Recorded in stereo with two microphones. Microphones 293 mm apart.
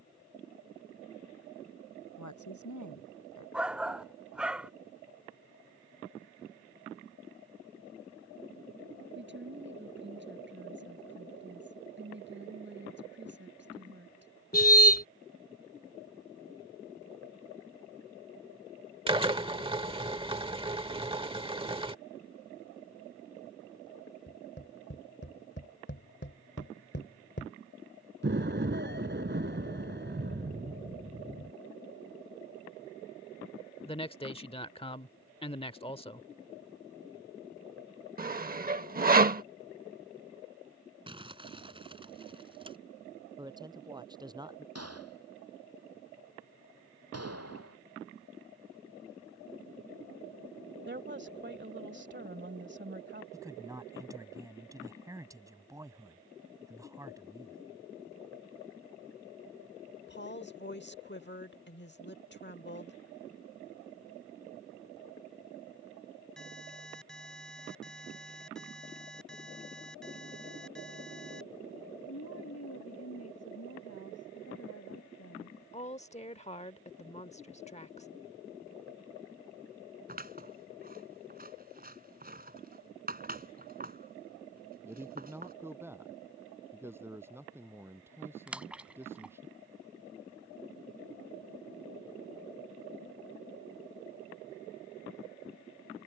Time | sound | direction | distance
2.2 | a woman speaking | 80° left | ?
3.5 | a shout | 5° right (ahead or behind) | ?
9.2 | a woman speaking | 40° right (ahead or behind) | ?
14.5 | a car horn | 30° left (ahead or behind) | ?
19.1 | a drill | 20° right (ahead or behind) | ?
24.3 | tapping | 40° left (ahead or behind) | ?
28.2 | an explosion | 40° right (ahead or behind) | ?
33.8 | a man speaking | 20° left (ahead or behind) | ?
38.2 | sawing | 30° right (ahead or behind) | ?
41.1 | crumpling | 20° right (ahead or behind) | ?
43.4 | a man speaking | 15° right (ahead or behind) | ?
44.8 | a gunshot | 55° right (ahead or behind) | ?
50.9 | a woman speaking | 40° right (ahead or behind) | ?
53.3 | a man speaking | 10° right (ahead or behind) | ?
60.1 | a woman speaking | 40° left (ahead or behind) | ?
66.4 | an alarm | centre (ahead or behind) | ?
72.1 | a woman speaking | 60° left (ahead or behind) | ?
75.7 | a woman speaking | 25° left (ahead or behind) | ?
80.1 | scissors | 30° right (ahead or behind) | ?
84.8 | a man speaking | 10° right (ahead or behind) | ?
88.5 | a splash | 5° right (ahead or behind) | ?